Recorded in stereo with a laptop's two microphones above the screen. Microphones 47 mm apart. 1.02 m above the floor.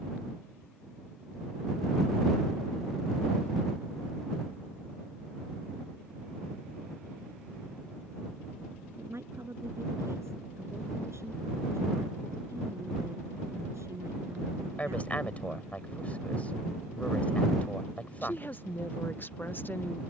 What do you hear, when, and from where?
9.0 s a woman speaking: 70° right (ahead or behind)
14.8 s a woman speaking: 25° left (ahead or behind)
18.2 s a woman speaking: 45° left (ahead or behind)